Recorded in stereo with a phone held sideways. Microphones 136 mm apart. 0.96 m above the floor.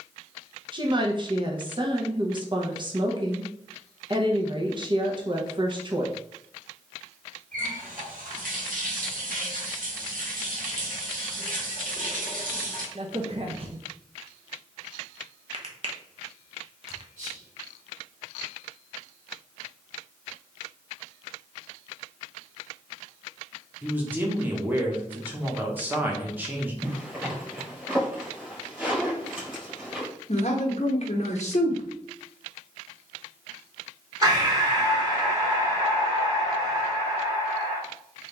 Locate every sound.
0.7 s a woman speaking: 35° right (ahead or behind), 0.9 m
7.5 s a running tap: 80° right, 1.4 m
12.9 s a crack: 45° right (ahead or behind), 0.7 m
17.2 s whispering: 60° right (ahead or behind), 1.4 m
23.8 s a man speaking: 15° right (ahead or behind), 1.0 m
26.8 s a zipper: 10° right (ahead or behind), 2 m
30.3 s a man speaking: 55° left (ahead or behind), 0.9 m
34.2 s breathing: 25° right (ahead or behind), 1.9 m